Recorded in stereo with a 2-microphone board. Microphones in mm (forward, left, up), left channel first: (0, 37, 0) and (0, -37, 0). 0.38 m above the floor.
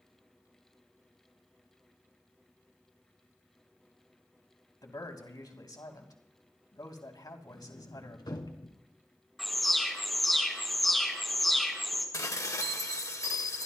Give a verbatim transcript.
The birds are usually silent. Those that have voices utter a pip.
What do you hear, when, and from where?
4.8 s a man speaking: 65° left (ahead or behind), 2.5 m
7.5 s a sliding door: 70° left (ahead or behind), 1.7 m
9.4 s an alarm: centre (ahead or behind), 2.5 m
12.1 s dishes clattering: 45° left (ahead or behind), 1.0 m